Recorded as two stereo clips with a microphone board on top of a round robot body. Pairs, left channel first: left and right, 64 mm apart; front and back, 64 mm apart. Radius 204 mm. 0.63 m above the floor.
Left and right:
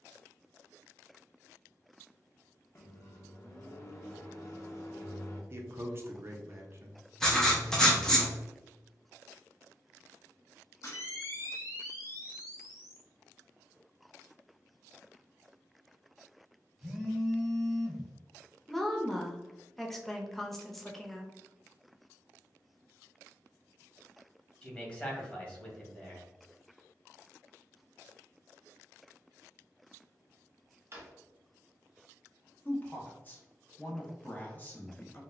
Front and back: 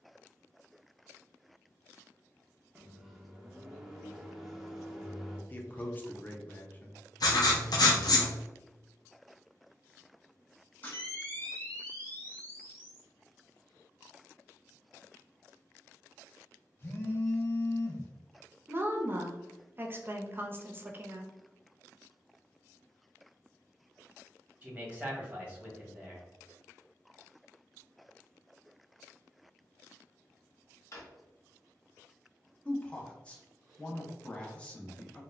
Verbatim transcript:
He approached the great mansion. Mama! Exclaimed Constance, looking up. She makes sacrifice with him there. Two pots, one of brass and the other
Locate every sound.
2.8 s a microwave: 95° left, 1.0 m
5.5 s a man speaking: 55° right, 0.7 m
7.2 s writing: 5° left, 0.6 m
10.8 s a camera shutter: 60° left, 1.7 m
16.8 s a phone buzzing: straight ahead, 0.9 m
18.7 s a woman speaking: 175° left, 0.7 m
24.6 s a man speaking: 140° left, 1.3 m
30.9 s a drawer: 40° right, 0.9 m
32.6 s a woman speaking: 55° left, 1.0 m